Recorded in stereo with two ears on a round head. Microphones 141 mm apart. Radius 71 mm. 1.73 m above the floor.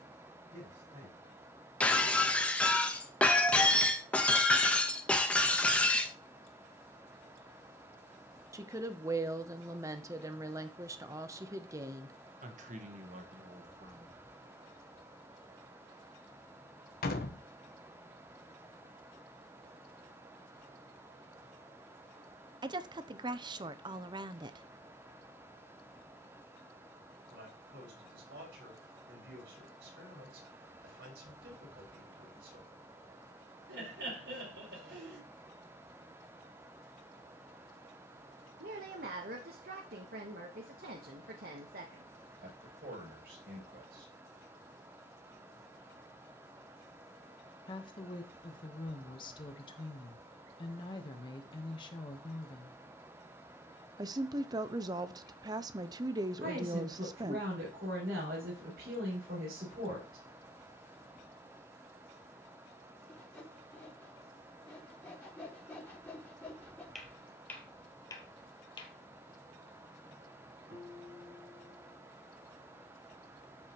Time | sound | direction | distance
0.5 | a man speaking | 40° right (ahead or behind) | 6.5 m
1.8 | breaking glass | 5° left (ahead or behind) | 0.9 m
8.5 | a woman speaking | 20° right (ahead or behind) | 0.9 m
12.4 | a man speaking | 50° right (ahead or behind) | 1.6 m
17.0 | a door slam | 65° left (ahead or behind) | 1.1 m
22.6 | a woman speaking | 30° right (ahead or behind) | 0.6 m
27.3 | a man speaking | 70° right (ahead or behind) | 6 m
33.7 | laughter | 75° right (ahead or behind) | 5.5 m
38.6 | a woman speaking | 65° right (ahead or behind) | 1.3 m
42.4 | a man speaking | 60° right (ahead or behind) | 7 m
47.7 | a woman speaking | 30° left (ahead or behind) | 1.2 m
54.0 | a woman speaking | 25° right (ahead or behind) | 0.6 m
56.4 | a woman speaking | 60° right (ahead or behind) | 6 m
63.1 | sawing | 15° left (ahead or behind) | 3 m
67.0 | footsteps | centre (ahead or behind) | 1.8 m
70.7 | a guitar | 70° right (ahead or behind) | 7 m